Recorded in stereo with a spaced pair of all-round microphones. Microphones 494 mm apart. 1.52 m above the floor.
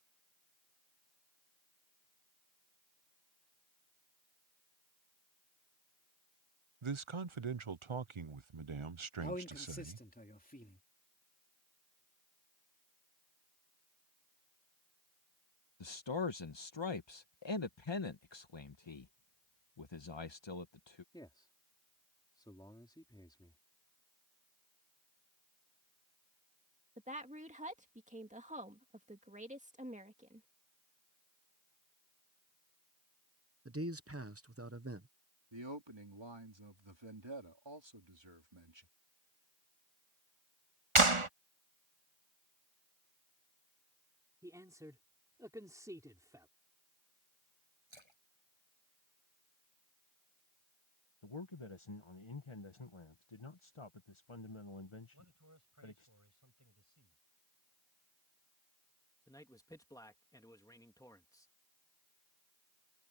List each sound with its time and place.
6.8 s a man speaking: 70° right (ahead or behind)
9.2 s a man speaking: 15° left (ahead or behind)
15.8 s a man speaking: 60° left (ahead or behind)
21.1 s a man speaking: 10° left (ahead or behind)
27.0 s a woman speaking: 15° right (ahead or behind)
33.6 s a man speaking: 30° right (ahead or behind)
35.5 s a man speaking: 60° right (ahead or behind)
41.0 s a clap: 80° right
44.4 s a man speaking: 5° right (ahead or behind)
47.9 s a splash: 65° right (ahead or behind)
51.2 s a man speaking: 70° left (ahead or behind)
55.1 s a man speaking: 35° right (ahead or behind)
59.3 s a man speaking: 5° left (ahead or behind)